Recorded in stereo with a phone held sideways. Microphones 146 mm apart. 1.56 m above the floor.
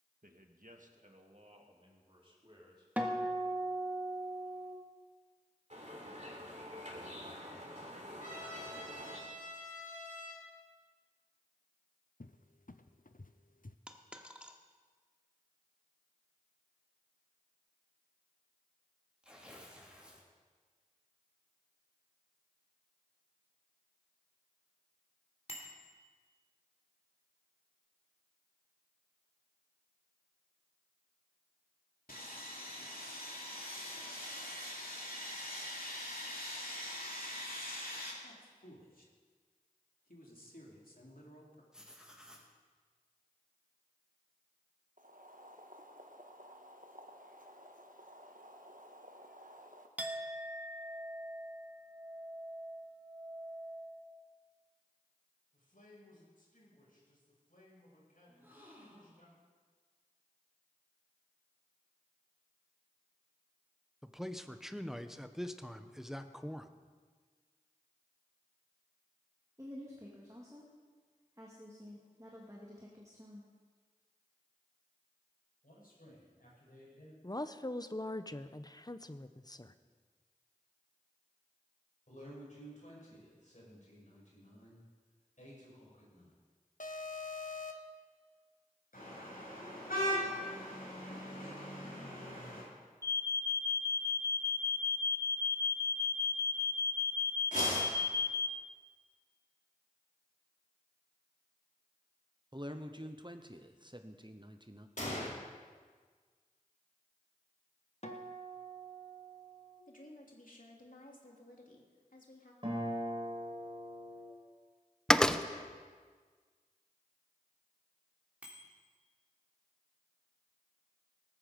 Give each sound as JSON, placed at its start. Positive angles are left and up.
{"t": 0.2, "sound": "a man speaking", "side_deg": -80, "distance_m": 1.5}
{"t": 3.0, "sound": "a guitar", "side_deg": -10, "distance_m": 1.7}
{"t": 5.7, "sound": "a bird", "side_deg": -55, "distance_m": 3.0}
{"t": 8.2, "sound": "a trumpet", "side_deg": 65, "distance_m": 6.0}
{"t": 12.2, "sound": "a cupboard door", "side_deg": 70, "distance_m": 0.7}
{"t": 13.9, "sound": "a dropped coin", "side_deg": -5, "distance_m": 1.3}
{"t": 19.2, "sound": "tearing paper", "side_deg": -5, "distance_m": 3.5}
{"t": 25.5, "sound": "a bicycle bell", "side_deg": 45, "distance_m": 3.0}
{"t": 32.1, "sound": "sawing", "side_deg": 80, "distance_m": 3.0}
{"t": 38.2, "sound": "a man speaking", "side_deg": 80, "distance_m": 3.0}
{"t": 41.7, "sound": "writing", "side_deg": -5, "distance_m": 2.5}
{"t": 45.0, "sound": "boiling", "side_deg": -70, "distance_m": 1.3}
{"t": 50.0, "sound": "a clink", "side_deg": -10, "distance_m": 1.3}
{"t": 55.5, "sound": "a man speaking", "side_deg": 70, "distance_m": 6.5}
{"t": 58.3, "sound": "a gasp", "side_deg": -15, "distance_m": 4.0}
{"t": 64.0, "sound": "a man speaking", "side_deg": 0, "distance_m": 0.9}
{"t": 69.6, "sound": "a woman speaking", "side_deg": -20, "distance_m": 2.5}
{"t": 75.6, "sound": "a man speaking", "side_deg": 80, "distance_m": 8.5}
{"t": 77.2, "sound": "a woman speaking", "side_deg": 25, "distance_m": 0.7}
{"t": 82.1, "sound": "a man speaking", "side_deg": 60, "distance_m": 8.5}
{"t": 86.8, "sound": "an alarm", "side_deg": 65, "distance_m": 1.4}
{"t": 88.9, "sound": "a car horn", "side_deg": 80, "distance_m": 9.5}
{"t": 93.0, "sound": "an alarm", "side_deg": -25, "distance_m": 0.8}
{"t": 97.5, "sound": "a whoosh", "side_deg": 65, "distance_m": 4.0}
{"t": 102.5, "sound": "a man speaking", "side_deg": -35, "distance_m": 0.8}
{"t": 105.0, "sound": "a gunshot", "side_deg": 60, "distance_m": 3.5}
{"t": 108.0, "sound": "a guitar", "side_deg": 50, "distance_m": 1.3}
{"t": 109.9, "sound": "a woman speaking", "side_deg": 70, "distance_m": 3.0}
{"t": 112.6, "sound": "a guitar", "side_deg": -35, "distance_m": 4.0}
{"t": 115.1, "sound": "a door slam", "side_deg": 5, "distance_m": 0.5}
{"t": 118.4, "sound": "a bicycle bell", "side_deg": -10, "distance_m": 3.0}